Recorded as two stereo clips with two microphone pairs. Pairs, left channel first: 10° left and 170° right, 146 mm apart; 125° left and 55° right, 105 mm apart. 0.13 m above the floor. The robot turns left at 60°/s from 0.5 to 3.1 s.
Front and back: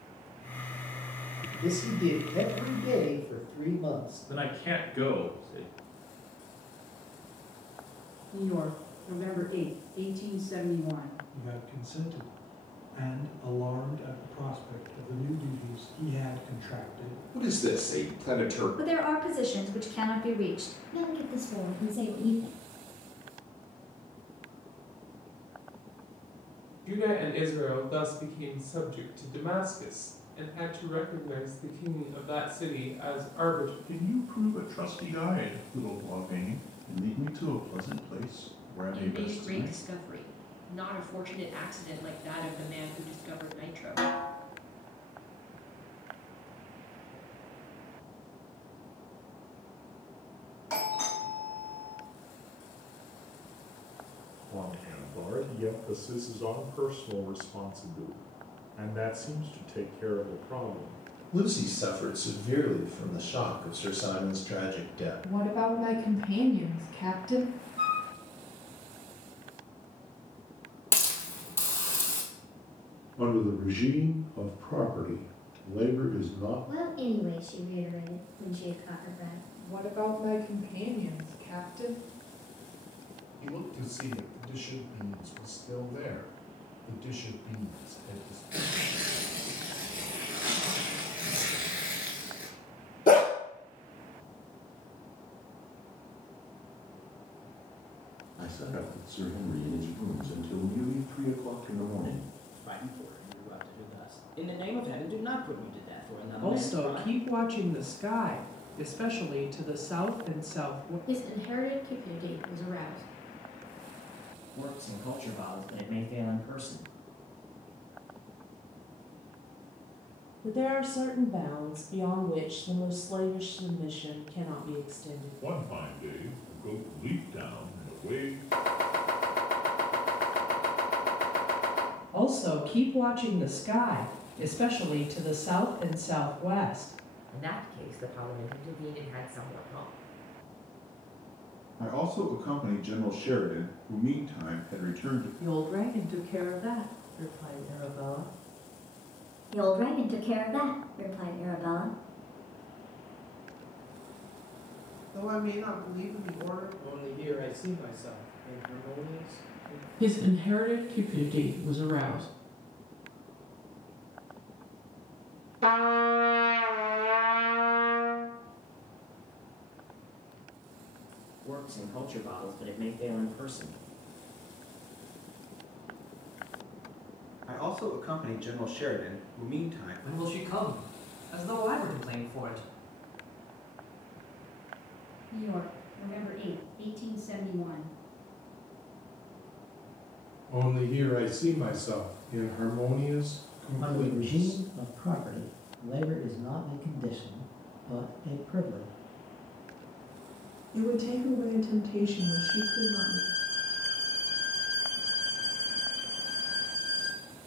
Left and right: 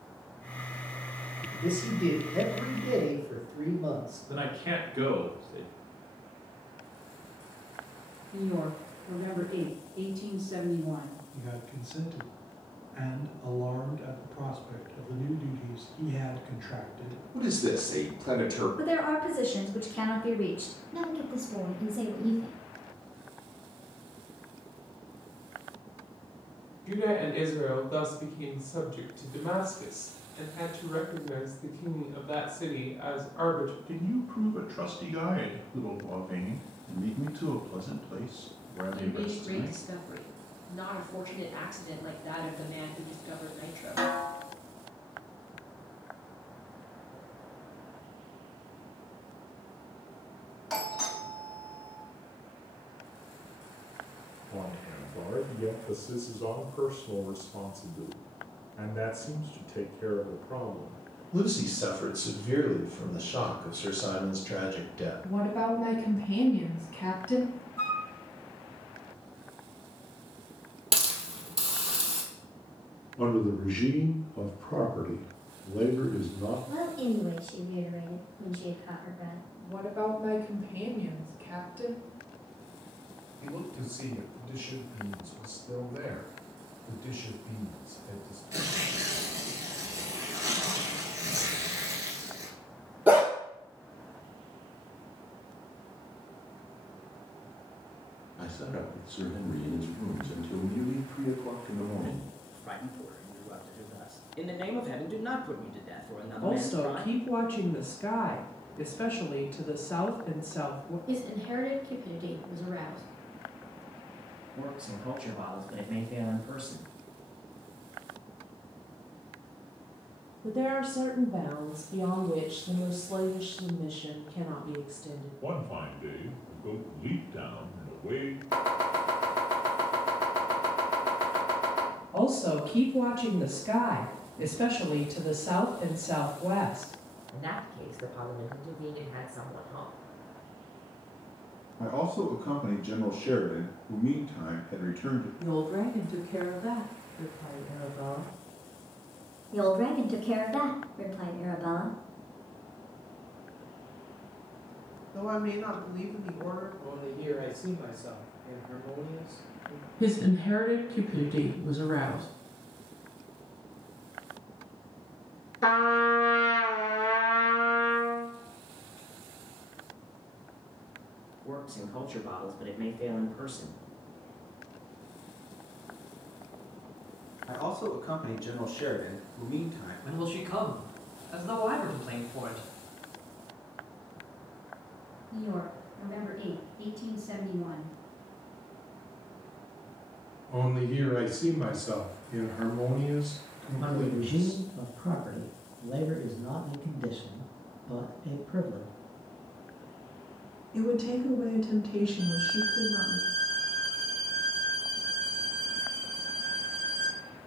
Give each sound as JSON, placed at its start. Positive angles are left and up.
{"t": 1.5, "sound": "a man speaking", "azimuth_deg": 75, "distance_m": 2.0}
{"t": 4.3, "sound": "a man speaking", "azimuth_deg": -45, "distance_m": 1.3}
{"t": 8.3, "sound": "a woman speaking", "azimuth_deg": -45, "distance_m": 1.6}
{"t": 11.3, "sound": "a man speaking", "azimuth_deg": 25, "distance_m": 2.5}
{"t": 17.3, "sound": "a man speaking", "azimuth_deg": -25, "distance_m": 1.7}
{"t": 18.8, "sound": "a woman speaking", "azimuth_deg": 110, "distance_m": 1.5}
{"t": 20.9, "sound": "a woman speaking", "azimuth_deg": 0, "distance_m": 1.5}
{"t": 26.9, "sound": "a woman speaking", "azimuth_deg": 55, "distance_m": 2.5}
{"t": 33.9, "sound": "a man speaking", "azimuth_deg": -5, "distance_m": 1.1}
{"t": 38.9, "sound": "a woman speaking", "azimuth_deg": 95, "distance_m": 1.7}
{"t": 44.0, "sound": "a snare drum", "azimuth_deg": -35, "distance_m": 0.8}
{"t": 50.7, "sound": "a doorbell", "azimuth_deg": 35, "distance_m": 1.5}
{"t": 54.5, "sound": "a man speaking", "azimuth_deg": 115, "distance_m": 1.3}
{"t": 61.3, "sound": "a man speaking", "azimuth_deg": 50, "distance_m": 2.5}
{"t": 65.2, "sound": "a woman speaking", "azimuth_deg": 55, "distance_m": 2.5}
{"t": 67.8, "sound": "a flute", "azimuth_deg": 165, "distance_m": 1.1}
{"t": 70.9, "sound": "a hiss", "azimuth_deg": -65, "distance_m": 1.0}
{"t": 73.2, "sound": "a man speaking", "azimuth_deg": 60, "distance_m": 1.6}
{"t": 76.7, "sound": "a woman speaking", "azimuth_deg": -55, "distance_m": 1.8}
{"t": 79.6, "sound": "a woman speaking", "azimuth_deg": -20, "distance_m": 1.8}
{"t": 83.4, "sound": "a man speaking", "azimuth_deg": 0, "distance_m": 2.5}
{"t": 88.5, "sound": "tearing paper", "azimuth_deg": -95, "distance_m": 1.1}
{"t": 93.1, "sound": "a dog barking", "azimuth_deg": 15, "distance_m": 1.2}
{"t": 98.4, "sound": "a man speaking", "azimuth_deg": 50, "distance_m": 1.6}
{"t": 102.5, "sound": "a man speaking", "azimuth_deg": 35, "distance_m": 1.4}
{"t": 106.4, "sound": "a woman speaking", "azimuth_deg": 90, "distance_m": 1.2}
{"t": 111.1, "sound": "a woman speaking", "azimuth_deg": -40, "distance_m": 1.5}
{"t": 114.5, "sound": "a man speaking", "azimuth_deg": 20, "distance_m": 1.9}
{"t": 120.4, "sound": "a woman speaking", "azimuth_deg": -10, "distance_m": 1.7}
{"t": 125.4, "sound": "a man speaking", "azimuth_deg": -5, "distance_m": 2.5}
{"t": 128.5, "sound": "chopping", "azimuth_deg": -5, "distance_m": 2.0}
{"t": 132.1, "sound": "a woman speaking", "azimuth_deg": -10, "distance_m": 2.5}
{"t": 137.3, "sound": "a woman speaking", "azimuth_deg": -80, "distance_m": 2.0}
{"t": 141.8, "sound": "a man speaking", "azimuth_deg": 70, "distance_m": 2.0}
{"t": 145.4, "sound": "a woman speaking", "azimuth_deg": 120, "distance_m": 1.5}
{"t": 149.5, "sound": "a woman speaking", "azimuth_deg": 60, "distance_m": 1.7}
{"t": 155.1, "sound": "a woman speaking", "azimuth_deg": 180, "distance_m": 1.2}
{"t": 156.8, "sound": "a man speaking", "azimuth_deg": -15, "distance_m": 2.0}
{"t": 160.0, "sound": "a woman speaking", "azimuth_deg": 165, "distance_m": 1.7}
{"t": 165.6, "sound": "a trumpet", "azimuth_deg": 160, "distance_m": 0.7}
{"t": 171.4, "sound": "a man speaking", "azimuth_deg": 35, "distance_m": 1.9}
{"t": 177.5, "sound": "a man speaking", "azimuth_deg": 110, "distance_m": 1.3}
{"t": 180.0, "sound": "a man speaking", "azimuth_deg": 0, "distance_m": 1.6}
{"t": 185.3, "sound": "a woman speaking", "azimuth_deg": -10, "distance_m": 1.9}
{"t": 190.5, "sound": "a man speaking", "azimuth_deg": 35, "distance_m": 2.0}
{"t": 193.8, "sound": "a man speaking", "azimuth_deg": -120, "distance_m": 1.7}
{"t": 200.7, "sound": "a woman speaking", "azimuth_deg": -175, "distance_m": 1.6}
{"t": 202.2, "sound": "a violin", "azimuth_deg": -30, "distance_m": 1.8}